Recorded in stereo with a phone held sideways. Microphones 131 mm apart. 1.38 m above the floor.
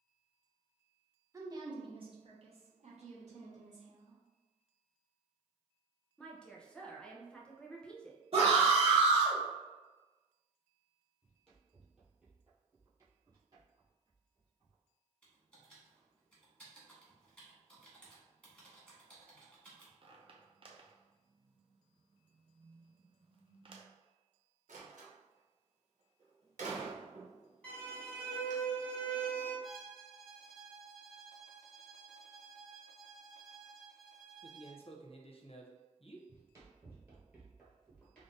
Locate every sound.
1.3 s a woman speaking: 25° right (ahead or behind), 0.7 m; by 4.2 s 65° right (ahead or behind), 1.9 m
6.2 s a woman speaking: 10° left (ahead or behind), 0.6 m
8.3 s a scream: 50° right (ahead or behind), 1.6 m
11.2 s running footsteps: 5° left (ahead or behind), 1.4 m; by 14.8 s 40° right (ahead or behind), 2 m
15.2 s typing on a keyboard: 10° left (ahead or behind), 1.2 m
20.0 s a squeak: 45° right (ahead or behind), 0.5 m
24.7 s a door slam: 75° right (ahead or behind), 0.9 m
27.6 s a violin: 10° left (ahead or behind), 1.2 m
29.6 s a violin: centre (ahead or behind), 0.5 m
34.4 s a man speaking: 50° left (ahead or behind), 0.5 m
36.3 s running footsteps: 25° right (ahead or behind), 1.5 m; by 38.3 s 10° left (ahead or behind), 1.5 m